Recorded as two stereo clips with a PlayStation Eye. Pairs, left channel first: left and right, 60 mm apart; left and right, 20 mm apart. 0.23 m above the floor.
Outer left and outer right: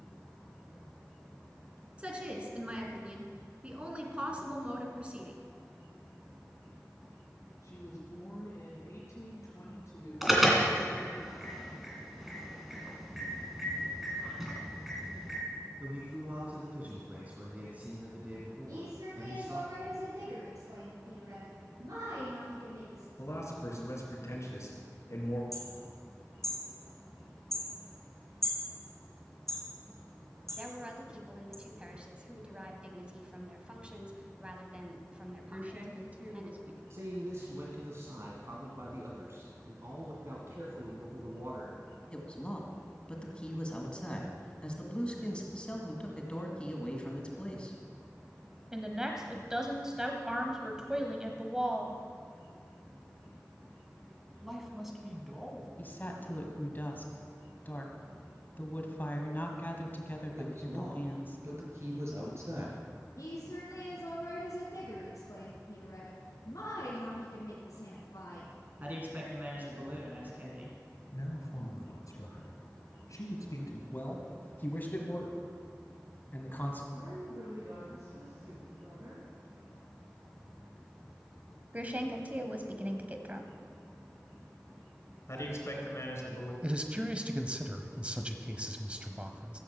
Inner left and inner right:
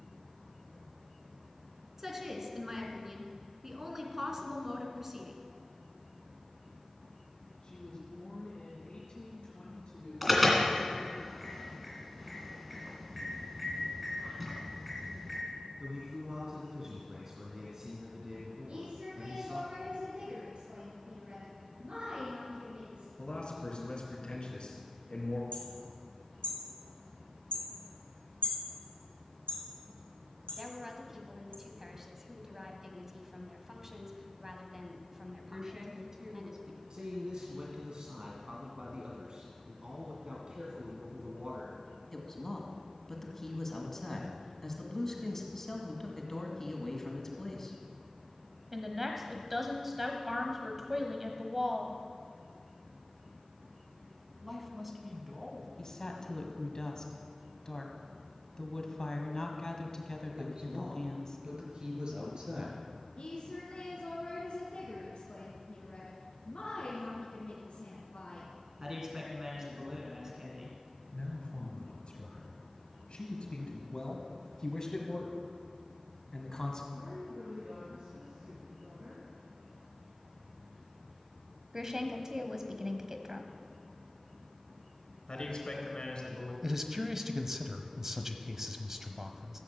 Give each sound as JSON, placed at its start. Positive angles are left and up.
{"t": 2.0, "sound": "a woman speaking", "side_deg": -20, "distance_m": 2.5}
{"t": 7.6, "sound": "a woman speaking", "side_deg": 55, "distance_m": 4.0}
{"t": 10.2, "sound": "an alarm", "side_deg": -5, "distance_m": 2.5}
{"t": 15.8, "sound": "a man speaking", "side_deg": -25, "distance_m": 3.0}
{"t": 18.7, "sound": "a woman speaking", "side_deg": -70, "distance_m": 4.5}
{"t": 23.2, "sound": "a man speaking", "side_deg": 55, "distance_m": 3.5}
{"t": 25.5, "sound": "hammering", "side_deg": 80, "distance_m": 3.0}
{"t": 30.6, "sound": "a woman speaking", "side_deg": -20, "distance_m": 1.7}
{"t": 35.5, "sound": "a woman speaking", "side_deg": -25, "distance_m": 2.0}
{"t": 36.9, "sound": "a man speaking", "side_deg": -50, "distance_m": 1.7}
{"t": 42.1, "sound": "a woman speaking", "side_deg": 15, "distance_m": 2.0}
{"t": 48.7, "sound": "a woman speaking", "side_deg": -10, "distance_m": 1.0}
{"t": 54.4, "sound": "a man speaking", "side_deg": -5, "distance_m": 2.0}
{"t": 55.8, "sound": "a woman speaking", "side_deg": 30, "distance_m": 1.9}
{"t": 60.4, "sound": "a woman speaking", "side_deg": -50, "distance_m": 4.0}
{"t": 63.2, "sound": "a woman speaking", "side_deg": 60, "distance_m": 3.0}
{"t": 68.8, "sound": "a man speaking", "side_deg": -30, "distance_m": 2.5}
{"t": 71.1, "sound": "a man speaking", "side_deg": 65, "distance_m": 4.0}
{"t": 73.9, "sound": "a man speaking", "side_deg": 35, "distance_m": 1.7}
{"t": 76.9, "sound": "a woman speaking", "side_deg": -70, "distance_m": 4.5}
{"t": 81.7, "sound": "a woman speaking", "side_deg": -25, "distance_m": 1.2}
{"t": 85.3, "sound": "a man speaking", "side_deg": 50, "distance_m": 3.0}
{"t": 86.6, "sound": "a man speaking", "side_deg": -20, "distance_m": 0.9}